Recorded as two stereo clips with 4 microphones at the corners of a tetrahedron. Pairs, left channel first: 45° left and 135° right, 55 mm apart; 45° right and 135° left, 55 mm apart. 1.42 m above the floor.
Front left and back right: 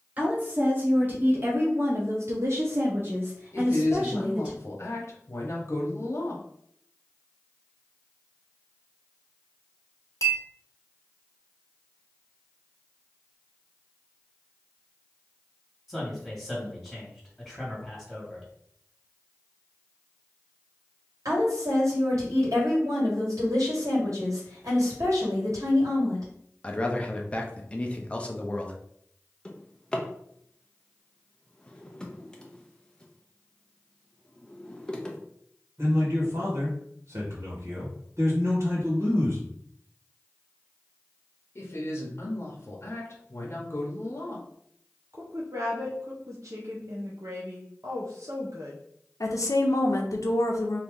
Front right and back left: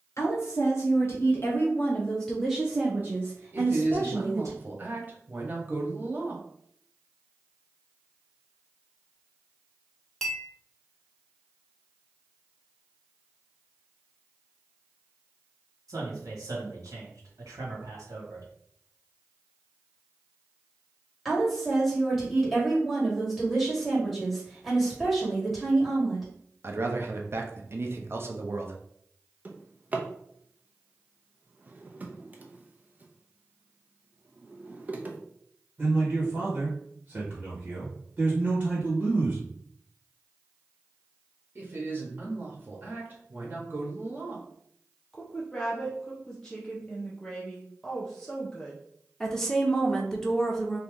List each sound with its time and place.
0.2 s a woman speaking: 70° right, 1.4 m; by 4.5 s 150° left, 1.2 m
3.5 s a woman speaking: 80° left, 1.0 m
10.2 s a clink: 40° left, 0.9 m
15.9 s a man speaking: 140° left, 1.5 m
21.2 s a woman speaking: 140° right, 1.8 m
26.6 s a man speaking: 110° left, 0.6 m
29.4 s a drawer: 105° left, 0.5 m
35.8 s a man speaking: 160° right, 1.4 m
41.5 s a woman speaking: 85° left, 0.9 m
45.1 s a woman speaking: 125° right, 0.6 m
49.2 s a woman speaking: 35° left, 0.6 m